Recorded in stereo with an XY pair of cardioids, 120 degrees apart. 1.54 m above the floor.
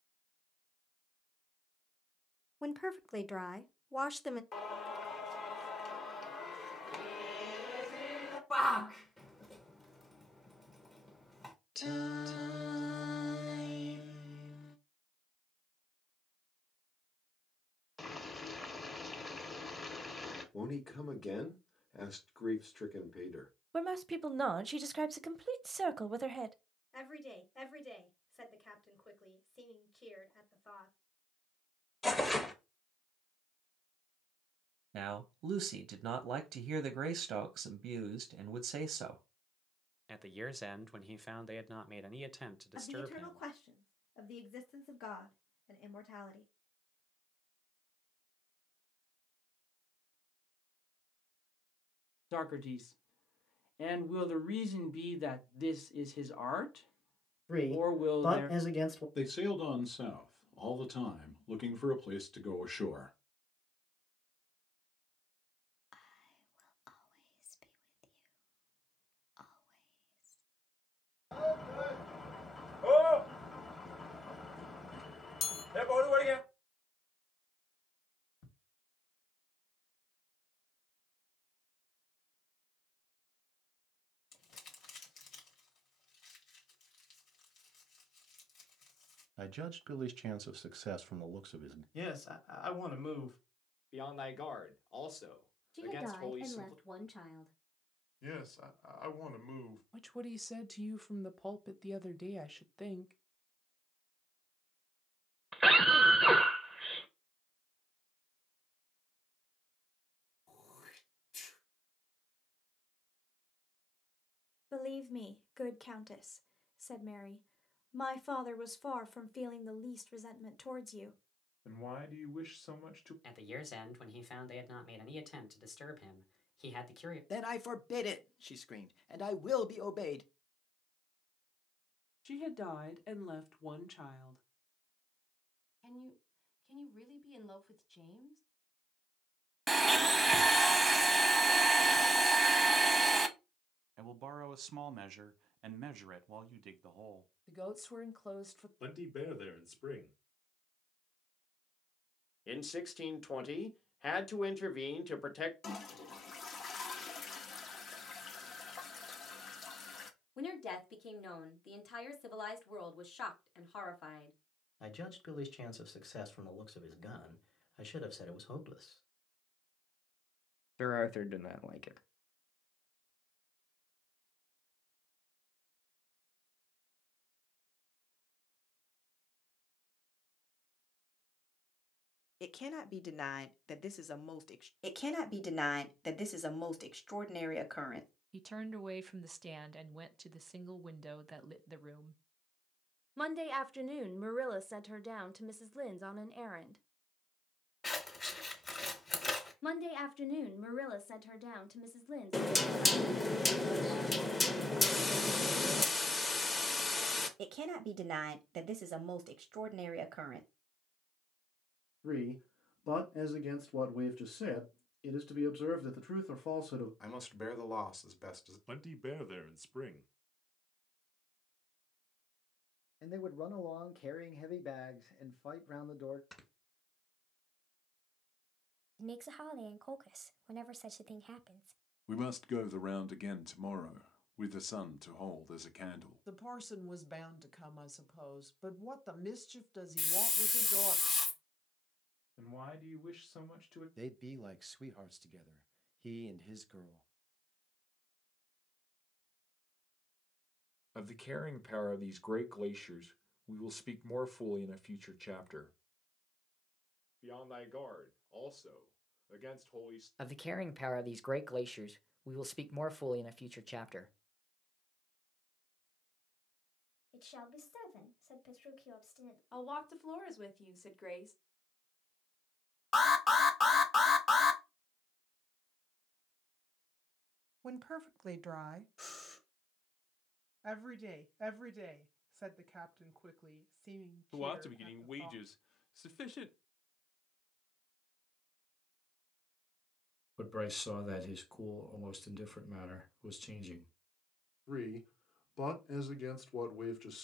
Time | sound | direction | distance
2.6 | a woman speaking | 5° left | 0.5 m
4.5 | singing | 45° left | 1.2 m
8.5 | a shout | 10° left | 0.6 m
11.8 | singing | 45° left | 0.7 m
18.0 | boiling | 25° left | 1.1 m
20.5 | a man speaking | 30° left | 0.9 m
23.7 | a woman speaking | 25° right | 0.6 m
26.9 | a woman speaking | 25° left | 1.1 m
32.0 | tearing paper | 15° left | 0.8 m
34.9 | a man speaking | 70° right | 0.5 m
40.1 | a man speaking | 5° right | 0.6 m
42.8 | a woman speaking | 70° left | 0.8 m
52.3 | a man speaking | 65° left | 0.8 m
57.5 | a man speaking | 30° left | 1.2 m
59.1 | a man speaking | 35° left | 0.8 m
65.9 | whispering | 50° left | 0.7 m
71.3 | a shout | 20° left | 1.2 m
75.4 | a chime | 55° left | 0.6 m
78.4 | ticking | 60° left | 1.4 m
84.3 | crumpling | 70° left | 1.4 m
89.4 | a man speaking | 70° right | 0.5 m
91.9 | a man speaking | 65° left | 1.4 m
93.9 | a man speaking | 50° left | 1.1 m
95.7 | a woman speaking | 10° left | 0.9 m
98.2 | a man speaking | 60° left | 1.2 m
99.9 | a woman speaking | straight ahead | 0.7 m
105.5 | a scream | 5° right | 0.5 m
110.5 | throat clearing | 60° left | 1.4 m
114.7 | a woman speaking | 25° left | 0.8 m
121.7 | a man speaking | 55° left | 0.9 m
123.2 | a man speaking | 45° left | 1.2 m
127.3 | a man speaking | 40° left | 0.6 m
132.2 | a woman speaking | 45° left | 0.9 m
135.8 | a woman speaking | 20° left | 1.2 m
139.7 | a blender | 15° right | 0.7 m
144.0 | a man speaking | 70° right | 0.6 m
147.5 | a woman speaking | 15° left | 0.9 m
148.8 | a man speaking | 55° left | 1.1 m
152.5 | a man speaking | 35° left | 0.8 m
155.6 | a toilet flushing | 50° left | 0.8 m
160.4 | a woman speaking | 60° left | 1.4 m
164.8 | a man speaking | 50° left | 1.2 m
170.8 | a man speaking | 65° left | 0.5 m
182.4 | a woman speaking | 50° left | 0.5 m
184.8 | a woman speaking | 15° left | 1.0 m
188.3 | a woman speaking | 25° right | 0.6 m
193.2 | a woman speaking | 5° right | 0.5 m
197.8 | scissors | 25° left | 1.1 m
199.6 | a woman speaking | 60° left | 0.9 m
202.3 | knocking | 15° left | 0.7 m
204.9 | a hiss | 25° left | 0.9 m
207.4 | a woman speaking | 70° right | 0.5 m
212.0 | a man speaking | 65° left | 0.8 m
217.0 | a man speaking | 25° left | 1.0 m
218.7 | a man speaking | 10° right | 0.7 m
223.0 | a man speaking | 65° left | 0.5 m
226.3 | snoring | 10° left | 1.2 m
229.0 | a woman speaking | 30° right | 0.5 m
232.1 | a man speaking | 45° left | 0.6 m
236.3 | a woman speaking | 5° left | 0.8 m
240.0 | a hiss | 40° left | 1.1 m
242.4 | a man speaking | 55° left | 0.8 m
244.0 | a man speaking | 15° right | 0.6 m
250.9 | a man speaking | 15° left | 0.7 m
257.2 | a man speaking | 20° left | 0.8 m
260.2 | a man speaking | 5° left | 0.6 m
267.1 | a woman speaking | 70° left | 1.4 m
269.5 | a woman speaking | 25° left | 1.0 m
272.9 | an alarm | 35° left | 0.9 m
277.6 | a woman speaking | 45° right | 0.5 m
279.0 | breathing | 25° left | 1.1 m
280.6 | a woman speaking | 20° right | 0.6 m
284.3 | a man speaking | 55° left | 0.6 m
290.4 | a man speaking | 15° left | 1.3 m
294.7 | a man speaking | 55° left | 1.1 m